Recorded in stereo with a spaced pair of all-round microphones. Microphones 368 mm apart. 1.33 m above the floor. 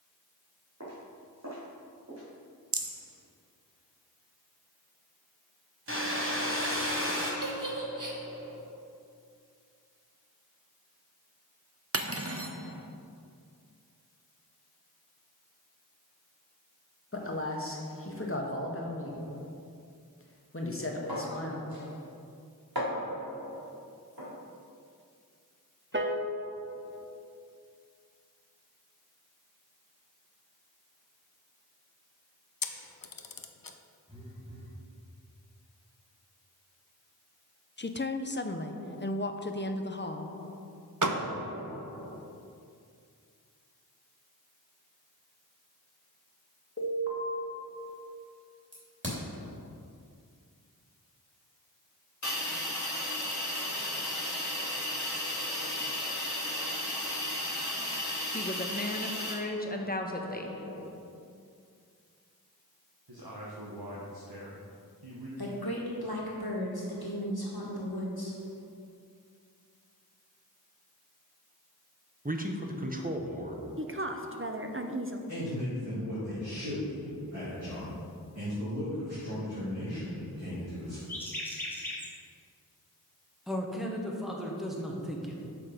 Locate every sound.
0.8 s footsteps: 40° right (ahead or behind), 3 m; by 2.3 s 45° right (ahead or behind), 4 m
2.7 s a rattle: 40° right (ahead or behind), 0.8 m
5.9 s a hair dryer: 35° right (ahead or behind), 1.3 m
7.4 s a giggle: 55° right (ahead or behind), 0.8 m
11.9 s cutlery clinking: 40° right (ahead or behind), 0.5 m
17.1 s a man speaking: 35° left (ahead or behind), 1.2 m
21.1 s a clink: 70° right (ahead or behind), 2.5 m
25.9 s a piano: 30° right (ahead or behind), 0.9 m
32.6 s a camera shutter: 65° left (ahead or behind), 0.6 m
34.1 s a phone buzzing: 15° right (ahead or behind), 1.5 m
37.8 s a woman speaking: 30° left (ahead or behind), 0.5 m
41.0 s a door slam: 55° right (ahead or behind), 0.7 m
46.8 s an alarm: 40° left (ahead or behind), 1.4 m
48.7 s a crack: 30° right (ahead or behind), 3 m
52.2 s a hiss: 50° left (ahead or behind), 1.6 m
58.3 s a woman speaking: 25° left (ahead or behind), 0.8 m
63.1 s a man speaking: 85° right, 1.1 m
65.4 s a woman speaking: 80° left, 1.7 m
72.2 s a man speaking: 25° right (ahead or behind), 0.8 m
73.8 s a woman speaking: 35° right (ahead or behind), 0.6 m
75.3 s a man speaking: 40° right (ahead or behind), 2.5 m
81.1 s a bird: 5° left (ahead or behind), 1.4 m
83.5 s a man speaking: centre (ahead or behind), 1.1 m